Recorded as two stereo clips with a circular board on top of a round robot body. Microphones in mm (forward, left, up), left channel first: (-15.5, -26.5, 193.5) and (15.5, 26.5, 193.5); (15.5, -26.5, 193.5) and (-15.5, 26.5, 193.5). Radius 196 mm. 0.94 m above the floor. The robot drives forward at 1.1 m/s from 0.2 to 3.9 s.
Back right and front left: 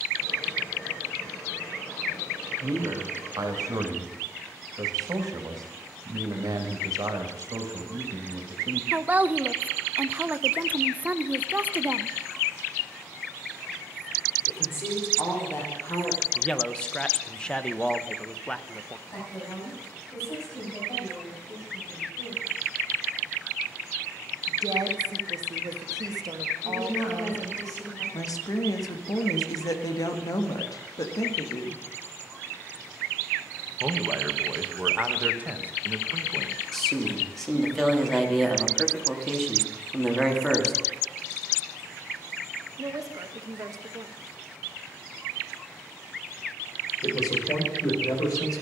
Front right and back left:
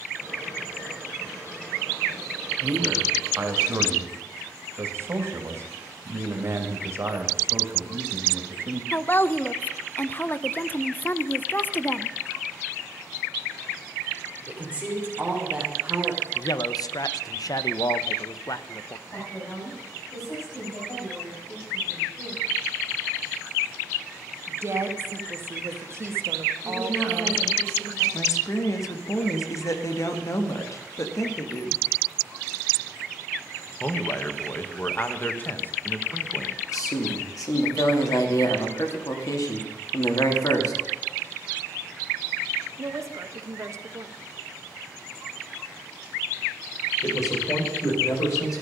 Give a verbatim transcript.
Neither, I assure you, does socialist mean a man who desires social evening with the king. How well he looks, and how like a gentleman's son he is dressed again. It seems all that color. Yellow, scratched and shabby wallpaper was black in the corner. At the moment, the sixteenth of February, eighteen fifty-three. Dead secrecy was the keystone of all knowledge. My experience with boys is that they don't know much, but think they do. Pony Rider boys were out of their tent in a twinkling. Soon, seemed to fill his idea of a perfect location from the very first. In a whisper, he conversed with him. It was a point you had never since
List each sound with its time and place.
2.6 s a man speaking: 45° left, 3.5 m; by 8.8 s 70° left, 2.5 m
8.9 s a woman speaking: 5° right, 0.7 m
14.5 s a woman speaking: 170° right, 3.5 m
16.4 s a man speaking: 45° right, 0.9 m
19.1 s a woman speaking: 100° right, 7.5 m
24.5 s a woman speaking: 70° left, 1.5 m
26.6 s a woman speaking: 120° right, 8.5 m
28.1 s a woman speaking: 100° right, 1.6 m
33.8 s a man speaking: 5° right, 1.6 m
36.7 s a man speaking: 35° right, 3 m
42.8 s a woman speaking: 80° left, 1.5 m
47.0 s a man speaking: 100° right, 4.5 m